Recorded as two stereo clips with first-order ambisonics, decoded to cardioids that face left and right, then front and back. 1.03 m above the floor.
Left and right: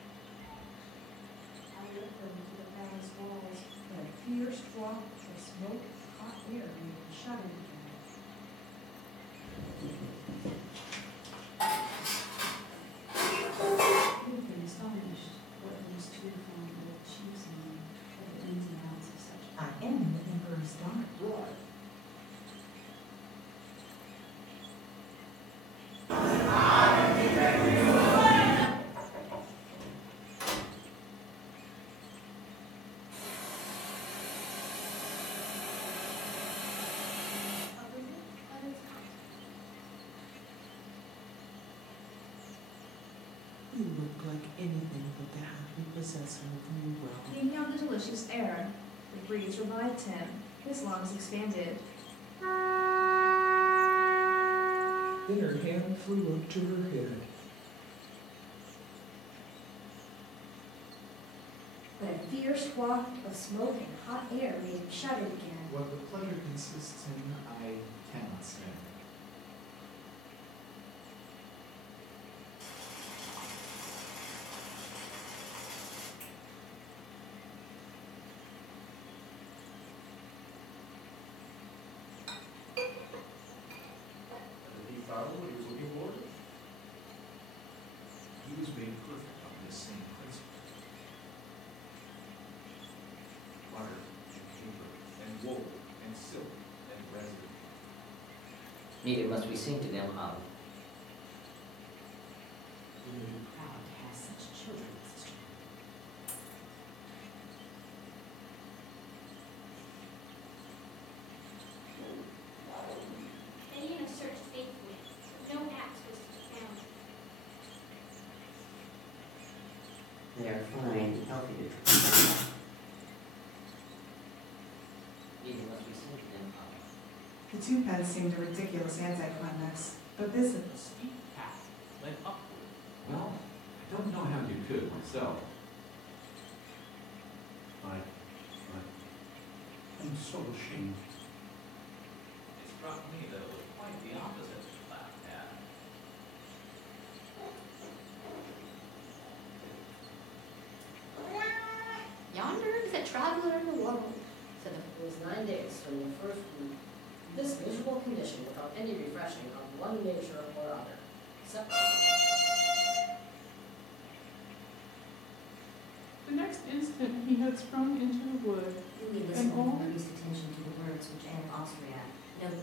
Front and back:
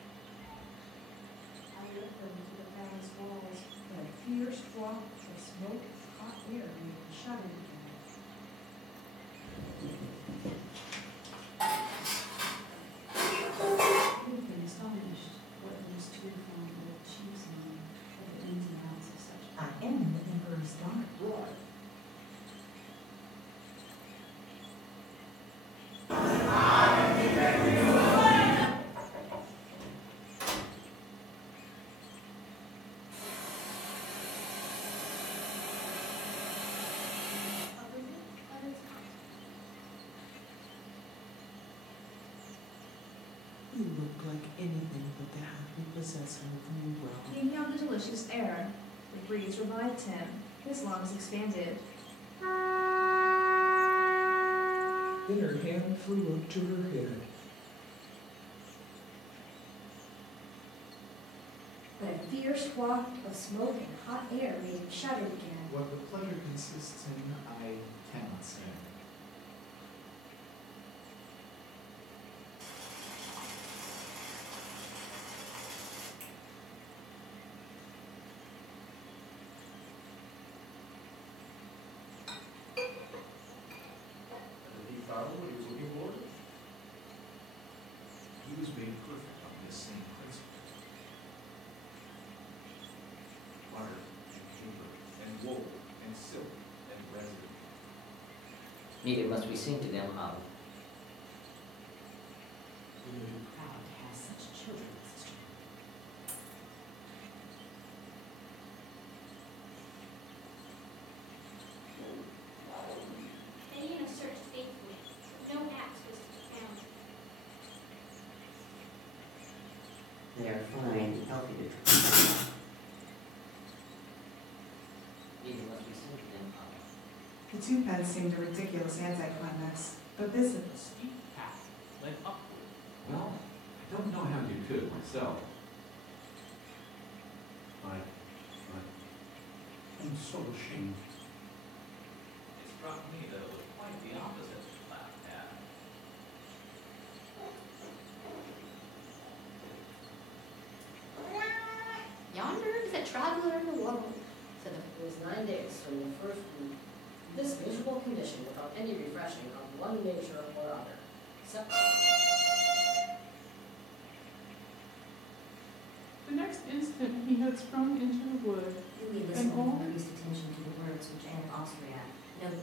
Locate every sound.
0.4 s a cat meowing: 90° left, 1.7 m
1.7 s a woman speaking: 100° left, 1.9 m
3.9 s a woman speaking: 45° left, 0.8 m
9.4 s footsteps: 155° left, 1.1 m; by 11.5 s 35° left, 1.3 m
11.6 s dishes clattering: 105° left, 1.5 m
14.2 s a woman speaking: 165° left, 1.4 m
19.6 s a woman speaking: 160° left, 1.5 m
21.2 s a man speaking: 160° left, 0.9 m
26.1 s singing: 90° right, 0.6 m
28.8 s knocking: 160° left, 1.5 m
33.1 s a hiss: 155° left, 1.8 m
37.8 s a woman speaking: 95° left, 1.8 m
43.7 s a woman speaking: 50° right, 0.5 m
47.3 s a woman speaking: 60° left, 0.9 m
52.4 s a trumpet: 170° right, 0.7 m
55.3 s a woman speaking: 75° right, 0.7 m
62.0 s a woman speaking: 160° left, 1.7 m
65.7 s a man speaking: 25° right, 0.7 m
72.6 s boiling: 130° left, 0.7 m
76.2 s a finger snap: 165° left, 1.4 m
82.3 s a clink: 95° right, 0.7 m
84.6 s a man speaking: 155° left, 1.5 m
88.4 s a man speaking: 170° left, 0.6 m
93.7 s a man speaking: 165° left, 1.0 m
99.0 s a man speaking: 10° left, 0.5 m
103.0 s a woman speaking: 155° right, 0.8 m
106.3 s a dropped coin: 125° left, 0.5 m
111.9 s a whoosh: 65° left, 1.1 m
113.7 s a woman speaking: 160° left, 1.3 m
120.3 s a man speaking: 160° left, 0.9 m
121.8 s writing: 40° left, 0.6 m
125.4 s a man speaking: 110° right, 1.0 m
127.5 s a woman speaking: 55° left, 1.3 m
130.7 s a man speaking: 25° left, 0.5 m
133.0 s a man speaking: 100° left, 1.3 m
137.8 s a man speaking: 55° left, 1.0 m
142.6 s a man speaking: 160° right, 1.0 m
147.4 s a cat meowing: 105° left, 1.6 m
152.3 s a woman speaking: 95° right, 0.5 m
154.9 s a man speaking: 160° left, 1.6 m
161.7 s a violin: 160° left, 1.1 m
166.3 s a woman speaking: 85° left, 0.6 m
169.0 s a woman speaking: 100° left, 1.5 m